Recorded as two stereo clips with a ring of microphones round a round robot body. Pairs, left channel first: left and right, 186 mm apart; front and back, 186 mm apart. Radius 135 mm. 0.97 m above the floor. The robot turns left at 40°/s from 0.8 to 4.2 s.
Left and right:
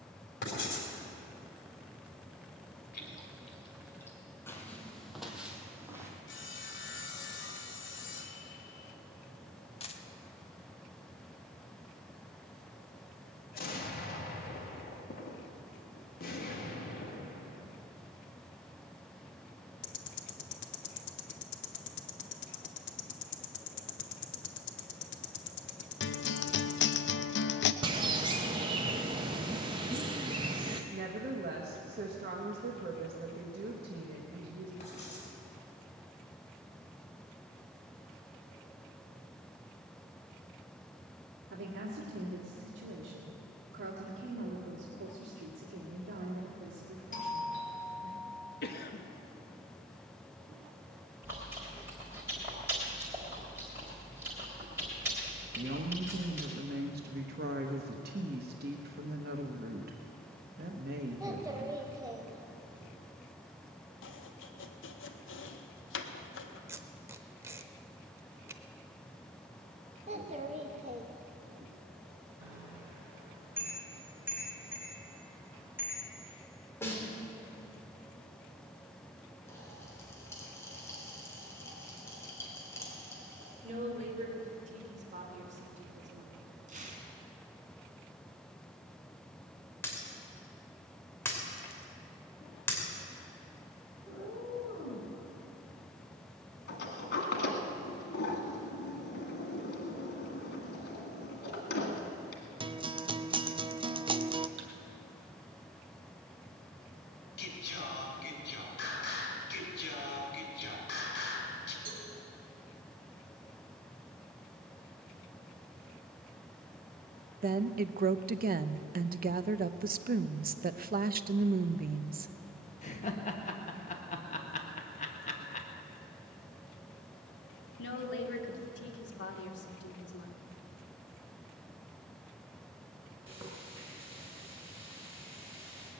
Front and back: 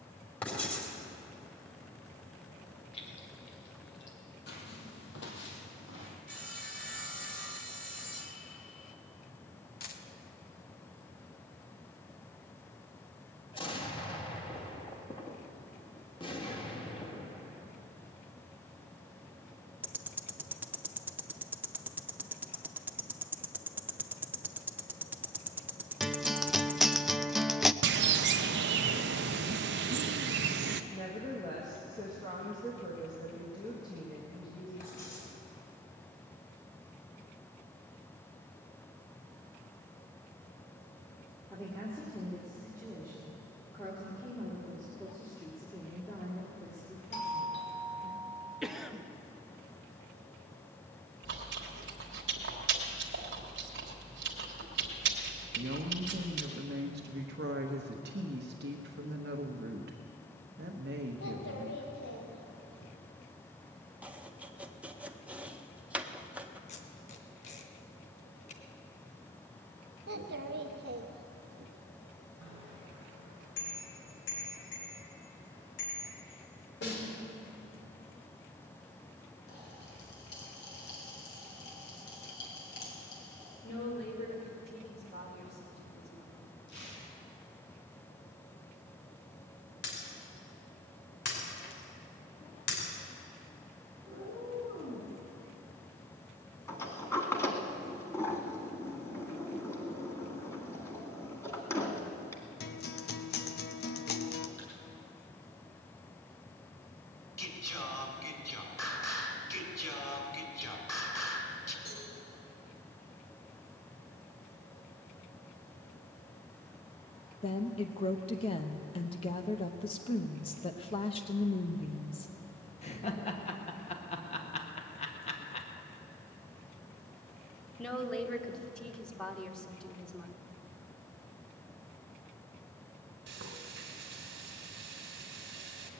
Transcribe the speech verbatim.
Nevertheless, so strong is their purpose that they do obtain it into the deep. Having ascertained its situation, Carlton came over those closer streets again and dined at the place of refreshment. The only thing that remains to be tried is the tea steeped from the nettle root. That may heal you. Noah labored with the tea his father sent to his mother. Good job, good job. Good job, good job. Then it groped again and gathered up the spoons that flashed in the moonbeams. Noah labored to fatigue his body or subdue his mind.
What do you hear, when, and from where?
0.4 s writing: 80° left, 4 m
2.9 s keys jangling: 55° left, 2.5 m; by 4.2 s 10° left, 2.5 m
4.5 s footsteps: 15° left, 2.5 m; by 6.1 s 15° right, 2.5 m
6.3 s sawing: 85° left, 2 m
9.8 s a dropped coin: 35° left, 1.4 m
13.5 s an explosion: 60° left, 2 m
19.8 s ticking: 100° left, 0.8 m
26.0 s a guitar: 90° left, 0.5 m
27.8 s a bird: 160° right, 0.5 m
30.9 s a woman speaking: 70° right, 1.6 m
34.8 s writing: 40° left, 6.5 m
41.5 s a woman speaking: 75° right, 1.8 m
47.1 s a doorbell: 50° left, 3.5 m
48.6 s a cough: 90° left, 1.4 m
51.2 s chewing: 170° right, 1.3 m
55.5 s a woman speaking: 140° right, 0.8 m
61.2 s a child speaking: 20° right, 2.5 m
64.0 s chopping: 95° left, 0.9 m
66.7 s tape being pulled: 25° right, 0.8 m
70.1 s a child speaking: 150° right, 1.0 m
72.4 s a bicycle bell: 15° right, 5 m
76.8 s a snare drum: 15° left, 3.5 m
79.5 s a pop: 15° left, 4 m
83.6 s a woman speaking: 45° right, 4 m
86.7 s tearing paper: 45° right, 3 m
89.8 s breaking glass: 15° left, 2.5 m
94.0 s a cat meowing: 35° left, 4.5 m
96.7 s a sliding door: 75° left, 1.9 m
102.6 s a guitar: 30° right, 0.6 m
104.6 s a thud: 80° right, 2.5 m
107.4 s singing: 75° left, 2.5 m
111.8 s a cowbell: 55° right, 3 m
117.4 s a woman speaking: 60° right, 0.7 m
122.8 s laughter: 45° left, 1.8 m
127.8 s a woman speaking: 85° left, 1.7 m
133.3 s frying: 170° right, 1.7 m